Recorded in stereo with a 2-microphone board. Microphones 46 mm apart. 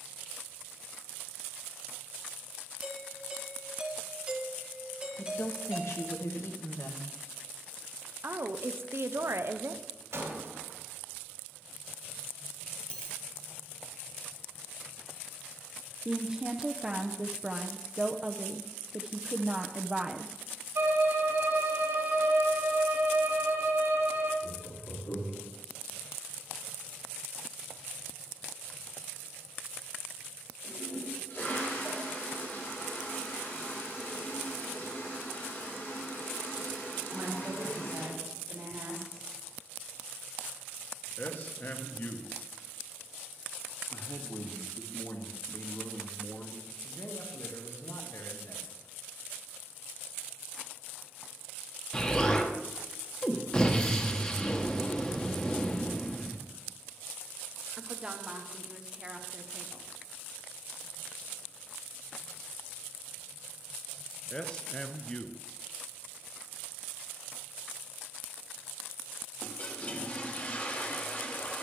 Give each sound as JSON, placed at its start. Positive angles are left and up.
{"t": 2.8, "sound": "a doorbell", "side_deg": -20, "distance_m": 2.0}
{"t": 5.2, "sound": "a woman speaking", "side_deg": 65, "distance_m": 1.1}
{"t": 8.2, "sound": "a woman speaking", "side_deg": -65, "distance_m": 0.7}
{"t": 10.1, "sound": "breaking glass", "side_deg": -75, "distance_m": 3.0}
{"t": 12.9, "sound": "a dropped coin", "side_deg": 20, "distance_m": 3.0}
{"t": 16.1, "sound": "a woman speaking", "side_deg": -15, "distance_m": 0.5}
{"t": 20.8, "sound": "a violin", "side_deg": -80, "distance_m": 2.5}
{"t": 24.4, "sound": "laughter", "side_deg": 70, "distance_m": 3.0}
{"t": 30.6, "sound": "a toilet flushing", "side_deg": 50, "distance_m": 4.5}
{"t": 37.1, "sound": "a woman speaking", "side_deg": -85, "distance_m": 3.0}
{"t": 41.2, "sound": "a man speaking", "side_deg": 45, "distance_m": 1.3}
{"t": 43.9, "sound": "a man speaking", "side_deg": 60, "distance_m": 2.0}
{"t": 46.8, "sound": "a man speaking", "side_deg": 85, "distance_m": 1.6}
{"t": 51.9, "sound": "an explosion", "side_deg": 25, "distance_m": 1.1}
{"t": 57.8, "sound": "a woman speaking", "side_deg": -20, "distance_m": 1.1}
{"t": 64.3, "sound": "a man speaking", "side_deg": 15, "distance_m": 0.7}
{"t": 69.4, "sound": "a toilet flushing", "side_deg": 40, "distance_m": 1.4}